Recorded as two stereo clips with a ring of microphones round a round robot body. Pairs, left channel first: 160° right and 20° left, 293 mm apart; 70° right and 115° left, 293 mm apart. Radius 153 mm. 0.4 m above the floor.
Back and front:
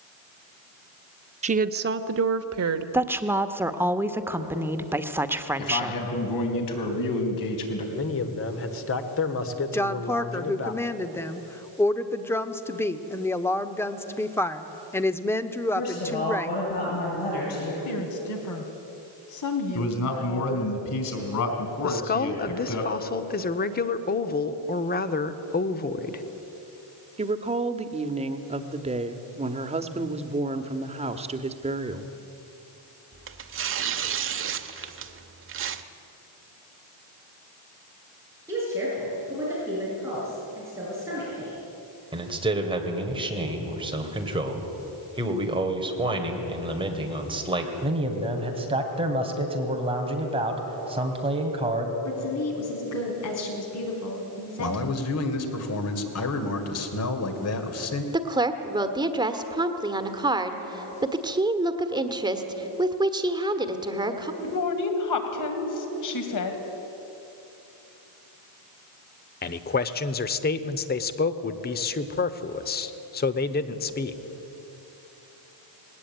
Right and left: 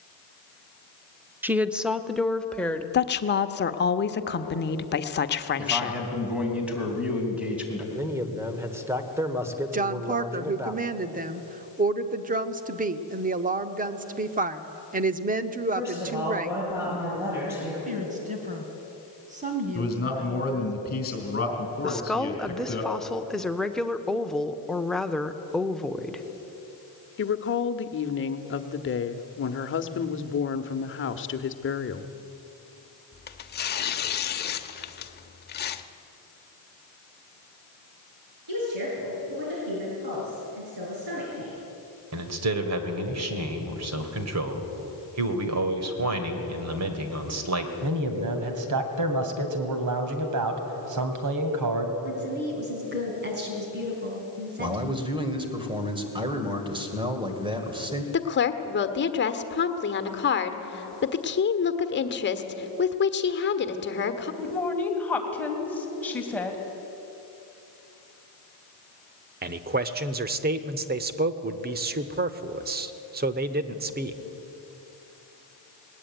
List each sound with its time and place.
1.4 s a woman speaking: 40° left, 0.8 m; by 2.8 s 15° left, 1.3 m
2.9 s a woman speaking: 55° right, 0.9 m
5.6 s a man speaking: 160° right, 3.5 m
7.9 s a man speaking: 170° right, 1.6 m
9.7 s a woman speaking: 130° left, 0.8 m
15.8 s a woman speaking: 165° right, 9 m
17.9 s a woman speaking: straight behind, 3 m
19.8 s a man speaking: 125° right, 4 m
21.8 s a woman speaking: 155° right, 1.0 m
27.2 s a woman speaking: 40° right, 1.0 m
33.1 s tearing paper: 15° right, 0.9 m
38.5 s a woman speaking: 105° left, 7 m
42.1 s a man speaking: 95° left, 2.5 m
47.8 s a man speaking: 95° left, 2.5 m
52.0 s a woman speaking: 170° left, 5 m
54.6 s a man speaking: 175° right, 2.5 m
58.1 s a woman speaking: 45° right, 1.3 m
64.4 s a woman speaking: 150° right, 2.5 m
69.4 s a man speaking: 160° left, 1.0 m